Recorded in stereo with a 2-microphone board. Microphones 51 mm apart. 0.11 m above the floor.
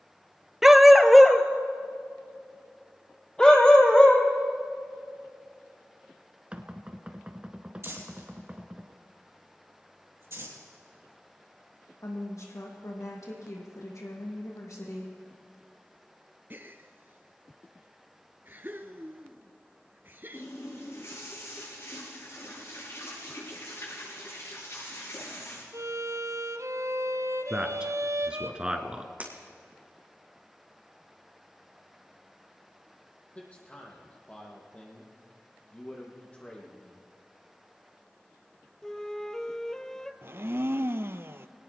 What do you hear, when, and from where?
0.6 s a dog barking: 10° right (ahead or behind), 0.7 m; by 4.3 s 15° left (ahead or behind), 2.5 m
6.5 s knocking: 20° right (ahead or behind), 0.9 m
7.8 s crumpling: 55° right (ahead or behind), 3.5 m
12.0 s a woman speaking: 75° left (ahead or behind), 4 m
16.5 s a gasp: 40° right (ahead or behind), 1.0 m
20.3 s a running tap: 70° left (ahead or behind), 6.5 m
25.7 s a violin: 70° right (ahead or behind), 0.8 m
27.5 s a man speaking: 20° right (ahead or behind), 1.1 m
29.2 s breaking glass: 30° right (ahead or behind), 2.5 m
33.4 s a man speaking: 25° left (ahead or behind), 3.5 m
38.8 s a flute: 10° left (ahead or behind), 0.5 m
40.2 s a blender: 50° right (ahead or behind), 0.5 m